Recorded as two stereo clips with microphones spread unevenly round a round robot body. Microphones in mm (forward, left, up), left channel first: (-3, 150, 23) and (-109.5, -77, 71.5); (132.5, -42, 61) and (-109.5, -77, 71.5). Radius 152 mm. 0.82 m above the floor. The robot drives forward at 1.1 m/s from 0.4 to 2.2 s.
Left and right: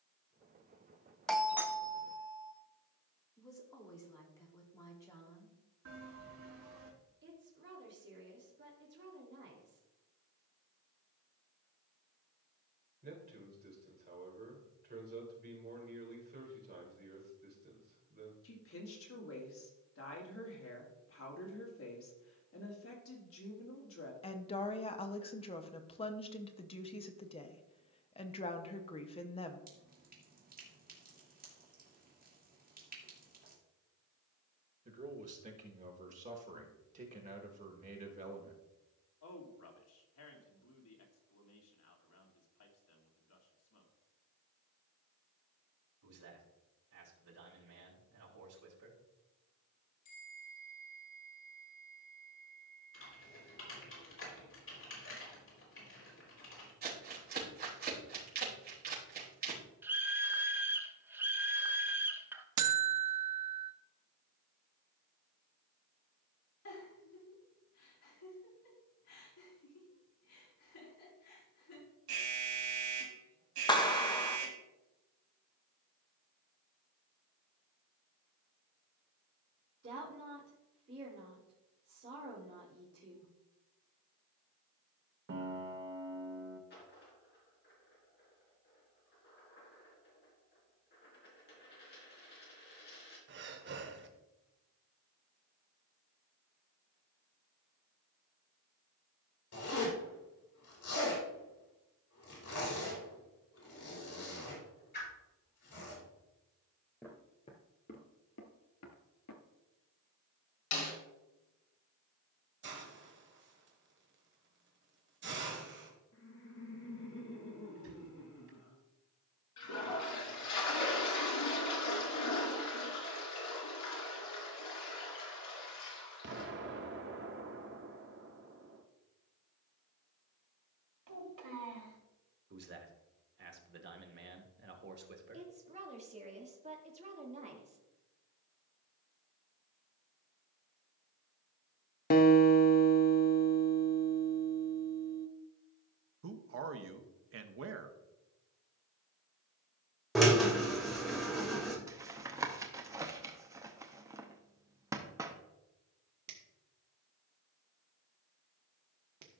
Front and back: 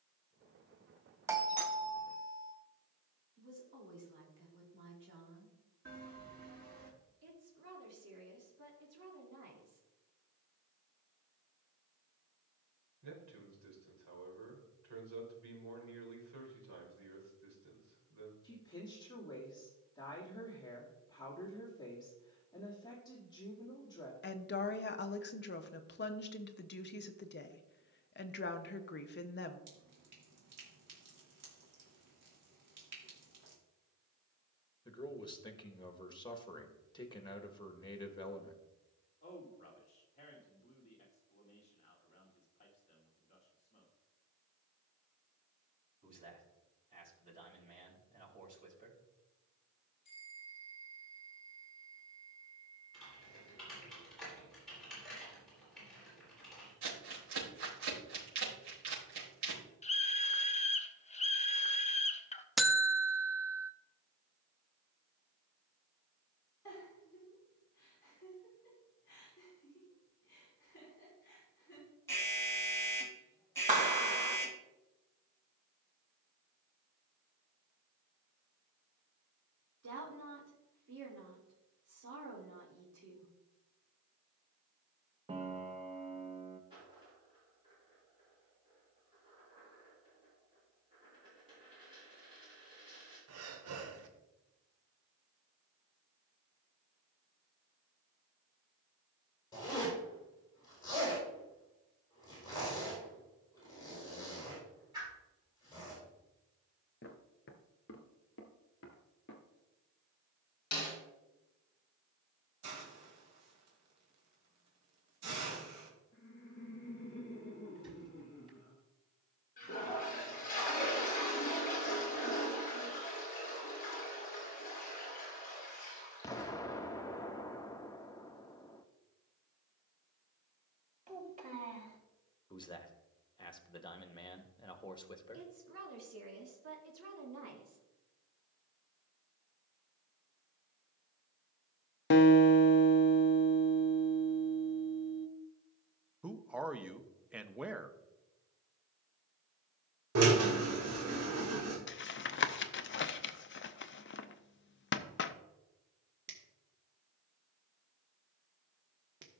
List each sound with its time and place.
1.3 s a doorbell: 115° left, 0.7 m; by 2.5 s 170° left, 1.3 m
3.4 s a woman speaking: 140° left, 3 m
5.8 s a bell: 125° right, 4 m
7.2 s a woman speaking: 160° right, 3 m
13.0 s a man speaking: 170° right, 4 m
18.4 s a woman speaking: 80° left, 2 m
24.2 s a woman speaking: 20° left, 0.7 m
29.7 s dripping: 170° right, 3 m
34.9 s a man speaking: 55° right, 1.2 m
39.2 s a man speaking: 70° left, 2 m
46.0 s a man speaking: 115° right, 3.5 m
50.0 s a bell: 80° left, 4 m
52.9 s typing on a keyboard: 95° left, 4 m
56.8 s crumpling: 170° right, 5 m
59.8 s a scream: 20° right, 0.9 m
62.6 s a buzzer: 80° right, 0.7 m
66.7 s a giggle: 85° left, 4.5 m
72.1 s an alarm: 70° right, 1.6 m
73.7 s a clap: 130° left, 1.3 m
79.8 s a woman speaking: 160° right, 3 m
85.3 s a piano: 120° right, 1.2 m
86.7 s a dropped coin: 115° left, 4.5 m
93.3 s breathing: 150° right, 0.9 m
99.5 s a zipper: 85° left, 4 m
104.9 s a whoosh: 110° left, 4.5 m
107.0 s footsteps: 30° right, 1.1 m; by 109.4 s 60° left, 1.2 m
110.7 s a snare drum: 65° left, 3.5 m
112.6 s a hiss: 155° right, 1.9 m
116.1 s laughter: 45° left, 1.8 m
117.8 s a squeak: 105° right, 4 m
119.6 s a toilet flushing: 70° left, 2 m
126.2 s an explosion: 70° right, 0.5 m
131.1 s a child speaking: 115° right, 3.5 m
132.5 s a man speaking: 60° right, 1.1 m
135.3 s a woman speaking: straight behind, 1.8 m
142.1 s a guitar: 35° left, 0.6 m
146.2 s a man speaking: 85° right, 0.8 m
150.2 s a drill: 155° left, 2.5 m
151.9 s tapping: 30° right, 0.5 m
156.3 s a finger snap: 130° right, 1.5 m